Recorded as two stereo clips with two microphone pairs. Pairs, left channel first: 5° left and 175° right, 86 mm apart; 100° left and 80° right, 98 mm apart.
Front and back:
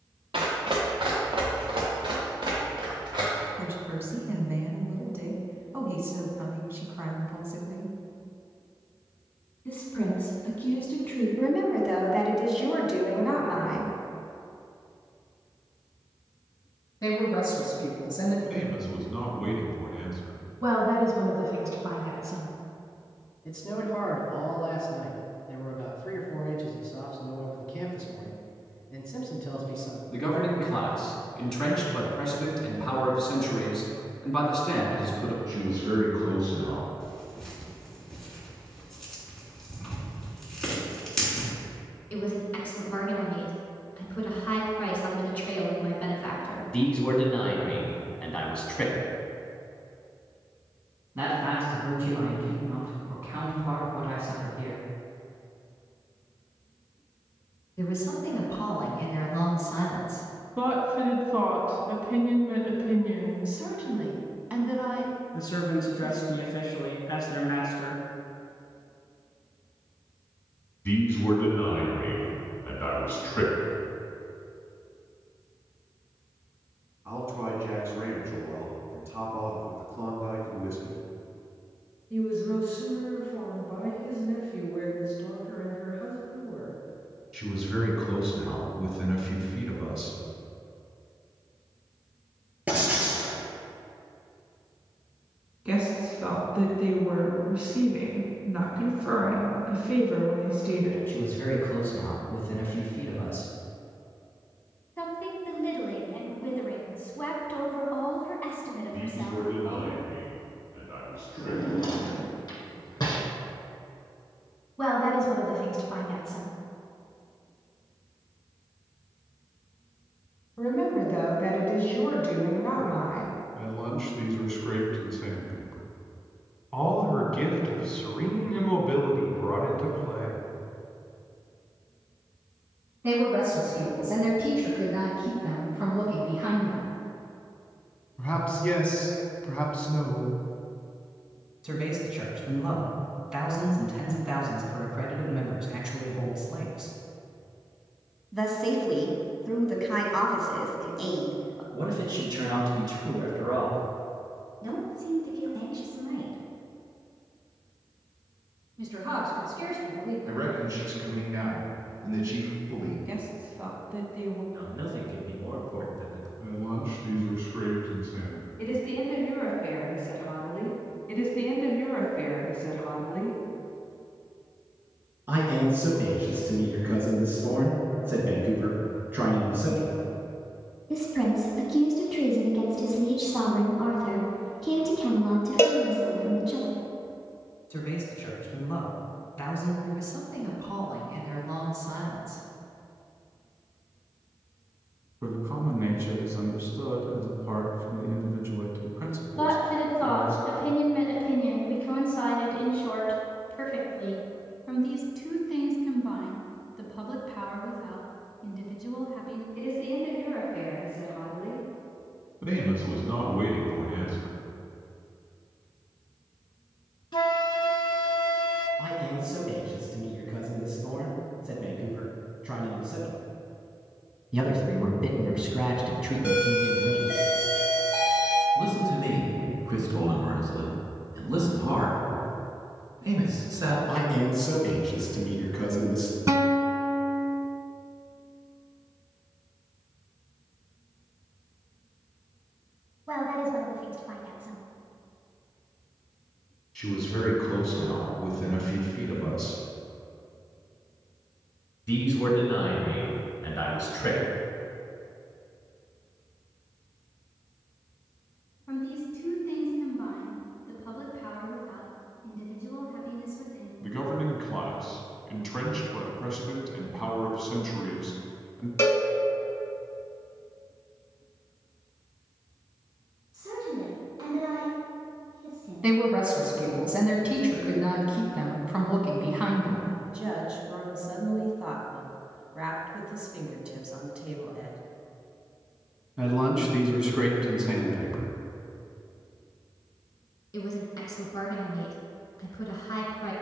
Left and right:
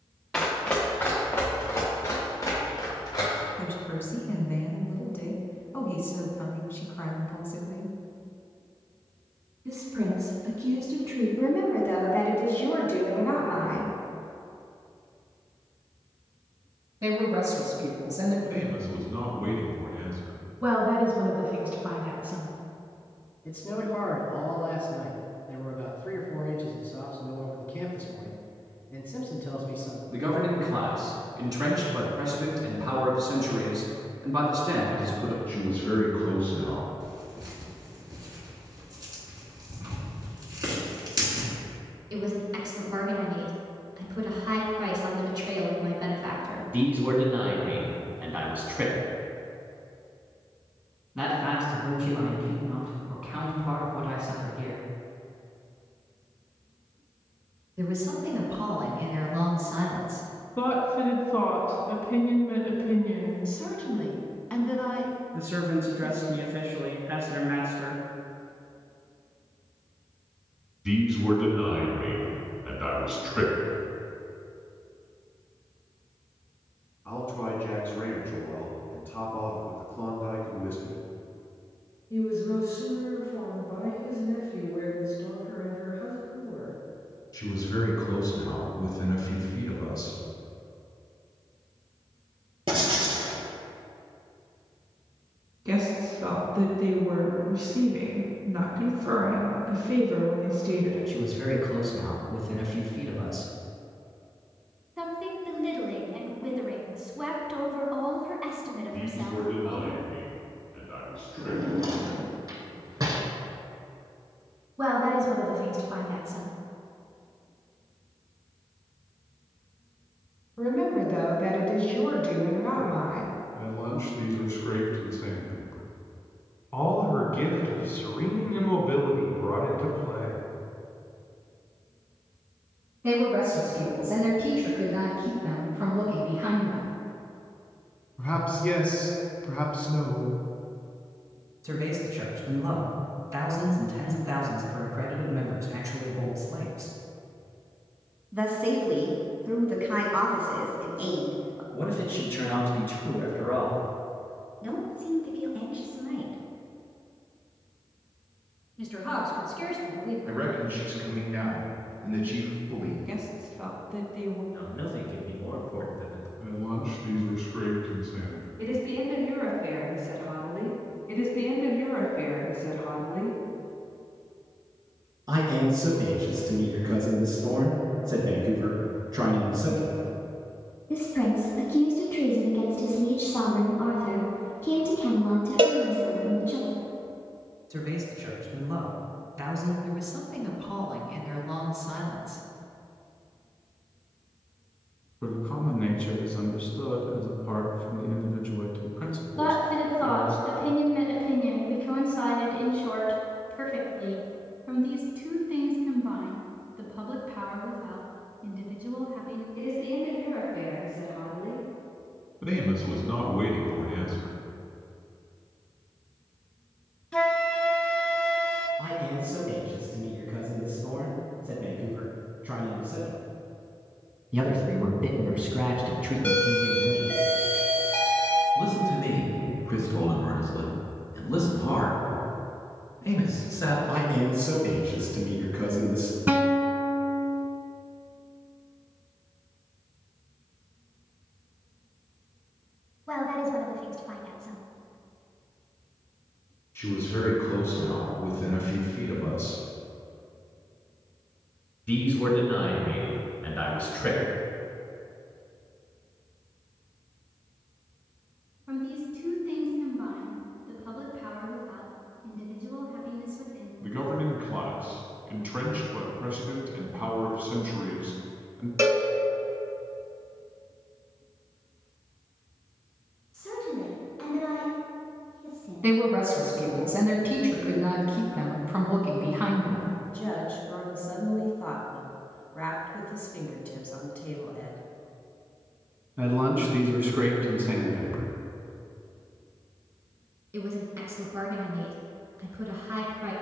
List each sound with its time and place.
0.3 s running footsteps: 175° right, 1.4 m; by 3.5 s 155° left, 2.5 m
3.6 s a woman speaking: 150° left, 1.2 m
9.7 s a woman speaking: 50° right, 1.5 m
11.4 s a woman speaking: 110° left, 1.2 m
17.0 s a woman speaking: 40° right, 2 m
18.4 s a man speaking: 95° right, 1.3 m
20.6 s a woman speaking: 145° right, 1.6 m
23.4 s a man speaking: 60° left, 1.0 m
30.1 s a man speaking: 75° right, 2.0 m
35.5 s a man speaking: 170° left, 1.7 m
37.0 s tearing paper: 75° right, 2 m
42.1 s a woman speaking: 60° right, 1.9 m
46.7 s a man speaking: 50° right, 1.1 m
51.1 s a man speaking: 150° right, 1.6 m
57.8 s a woman speaking: 35° right, 1.7 m
60.6 s a woman speaking: 145° left, 1.2 m
63.5 s a woman speaking: 160° left, 1.2 m
65.3 s a man speaking: 20° right, 1.8 m
70.8 s a man speaking: 5° right, 1.6 m
77.0 s a man speaking: 160° left, 1.8 m
82.1 s a woman speaking: 95° left, 1.6 m
87.3 s a man speaking: 105° left, 2 m
92.7 s writing: 105° right, 1.4 m
95.7 s a woman speaking: 100° right, 1.8 m
101.1 s a man speaking: 15° left, 1.7 m
105.0 s a woman speaking: 10° right, 1.2 m
108.9 s a man speaking: 175° left, 1.9 m
111.4 s a drawer: 35° right, 2 m
114.8 s a woman speaking: 70° right, 1.8 m
120.6 s a woman speaking: 40° left, 1.2 m
123.5 s a man speaking: 90° left, 1.3 m
126.7 s a man speaking: 75° left, 1.2 m
133.0 s a woman speaking: 130° right, 1.9 m
138.2 s a man speaking: 55° left, 1.0 m
141.6 s a man speaking: 95° right, 1.6 m
148.3 s a woman speaking: 90° right, 1.0 m
151.7 s a man speaking: 165° left, 2 m
154.6 s a woman speaking: 150° right, 1.7 m
158.8 s a woman speaking: 175° right, 1.9 m
160.2 s a man speaking: 140° right, 1.7 m
163.1 s a woman speaking: 150° right, 1.1 m
164.5 s a man speaking: 160° left, 1.7 m
166.4 s a man speaking: 160° right, 1.9 m
168.6 s a woman speaking: 50° right, 2.0 m
171.1 s a woman speaking: 60° left, 1.7 m
175.3 s a man speaking: 115° right, 2 m
180.9 s a woman speaking: 100° left, 1.0 m
185.6 s a cowbell: 55° right, 0.6 m
187.7 s a man speaking: 45° right, 1.4 m
189.8 s a woman speaking: 165° right, 1.5 m
195.2 s a man speaking: 170° left, 1.1 m
199.4 s a woman speaking: 50° left, 1.6 m
204.7 s a woman speaking: 85° right, 1.1 m
209.6 s a woman speaking: 125° left, 2.0 m
212.4 s a man speaking: 155° right, 1.7 m
217.1 s a flute: 20° left, 0.6 m
218.8 s a man speaking: 115° right, 1.1 m
224.3 s a man speaking: 120° right, 1.0 m
226.2 s a doorbell: 150° left, 1.5 m
228.6 s a man speaking: 155° left, 1.7 m
233.9 s a man speaking: 75° right, 1.3 m
236.3 s a guitar: 140° right, 0.5 m
243.1 s a woman speaking: 175° left, 1.3 m
246.8 s a man speaking: 85° left, 1.1 m
251.9 s a man speaking: 45° left, 1.3 m
258.7 s a woman speaking: 25° right, 1.8 m
263.8 s a man speaking: 80° right, 1.0 m
268.8 s a cowbell: 35° right, 0.9 m
273.3 s a woman speaking: 175° right, 1.6 m
275.8 s a woman speaking: 120° right, 1.1 m
280.1 s a woman speaking: 140° left, 1.1 m
286.2 s a man speaking: 105° right, 1.0 m
290.5 s a woman speaking: 25° right, 1.8 m